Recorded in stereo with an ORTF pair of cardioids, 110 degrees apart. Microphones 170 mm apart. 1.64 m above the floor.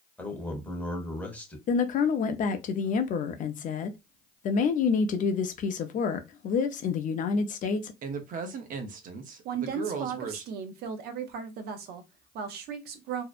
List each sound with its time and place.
0.2 s a man speaking: 10° left, 1.0 m
1.7 s a woman speaking: 50° left, 0.6 m
8.0 s a woman speaking: 55° right, 0.7 m
9.4 s a woman speaking: 70° right, 0.6 m